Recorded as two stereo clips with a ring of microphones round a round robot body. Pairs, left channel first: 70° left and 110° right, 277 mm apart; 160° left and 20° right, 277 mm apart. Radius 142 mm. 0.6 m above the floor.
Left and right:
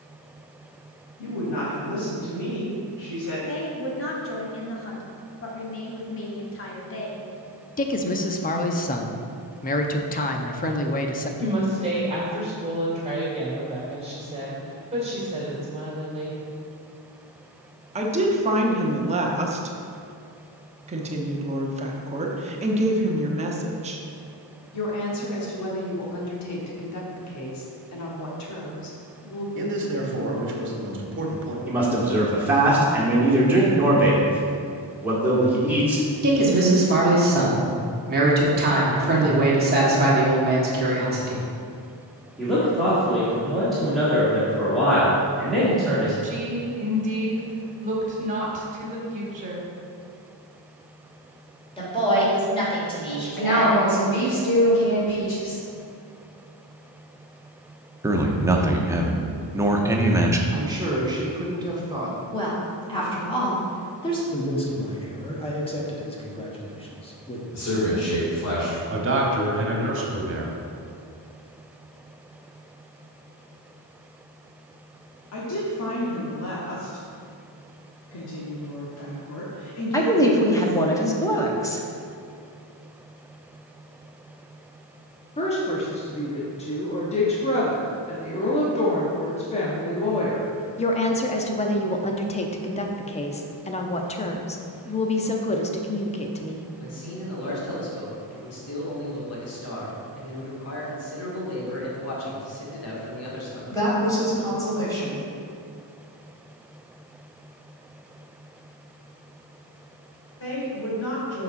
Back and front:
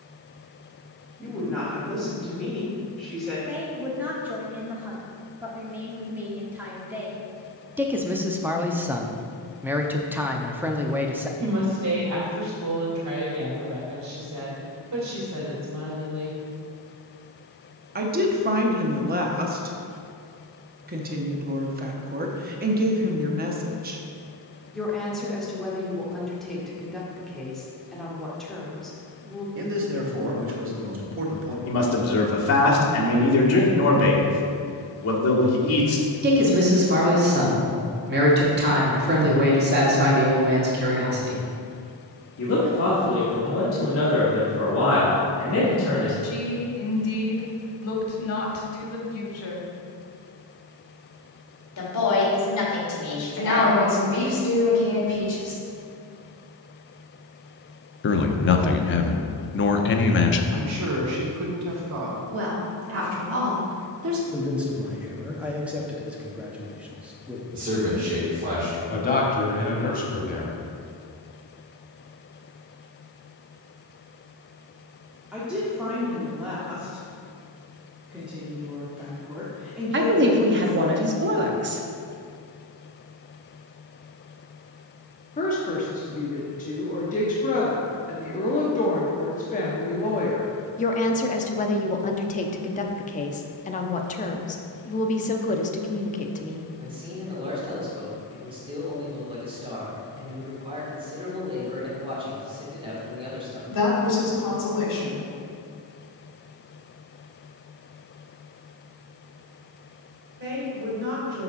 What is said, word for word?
You would not have listened to me, she said. Kate would not join in the hunt, but remained with me the entire day. Dick is Missus Marley's son. Mary took time and a friendly way to set. You must stay after school and try again, Rebecca, she said, but she said it smilingly. I did find him at last, continued Lord Fancourt, and gave him your message. Your answer as to whether you will undertake to conduct the case, and on what terms, will... In this, therefore, which was the most important point... He must observe the fast, and may neither drink nor bathe. What little he eats... Dick is Missus Marley's son. Mary took time and a friendly way to satisfy the old man's curiosity. He looked thoughtfully from one to another of them for a while, and then he turned his... She, indeed, looked not to the future. The boy is nothing to me, she said. Now I want some beef stew, canned peaches. Surely nothing of him, nor any mention. I'm sure she couldn't have thought. Well, after all, there's... Convinced of my trailer, I accepted his congratulations. With the servant shade flashed. A doctor and a nurse were there. I did find him at last, continued Lord Fancourt. I believe we had one of his boys. First persons to be written to are Dick's brother and the Earl of Dorincourt's family lawyer. Your answer as to whether you will undertake to conduct the case, and on what terms, you will be so good as to communicate to me. When seen in a large telescope, it will still only look like a star, and it would require considerable labor and watching to sift it out from the other stars. That was his consolation. They would not join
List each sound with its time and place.
1.2 s a woman speaking: 85° left, 2.5 m
3.5 s a woman speaking: 60° left, 1.5 m
7.8 s a man speaking: 55° left, 0.6 m
11.4 s a woman speaking: 45° right, 2.5 m
17.9 s a woman speaking: 60° right, 0.9 m
24.7 s a woman speaking: 70° left, 1.6 m
29.6 s a man speaking: 65° right, 1.5 m
31.7 s a man speaking: 165° left, 1.8 m
36.2 s a man speaking: 65° right, 1.8 m
42.4 s a man speaking: 155° left, 1.6 m
46.2 s a woman speaking: 175° right, 1.6 m
51.8 s a woman speaking: 140° left, 2.5 m
53.4 s a woman speaking: 110° left, 2.5 m
58.0 s a man speaking: 170° left, 0.7 m
60.5 s a man speaking: 40° right, 1.6 m
62.3 s a woman speaking: straight ahead, 1.5 m
64.3 s a man speaking: 55° left, 1.1 m
67.5 s a man speaking: 30° left, 2 m
68.9 s a man speaking: 150° right, 1.5 m
75.3 s a woman speaking: 65° left, 1.2 m
79.9 s a woman speaking: 5° right, 0.9 m
85.4 s a woman speaking: 120° left, 1.0 m
90.8 s a woman speaking: 115° left, 0.7 m
96.8 s a man speaking: 45° left, 2 m
103.7 s a woman speaking: 145° left, 2.5 m
110.4 s a woman speaking: 25° left, 2.5 m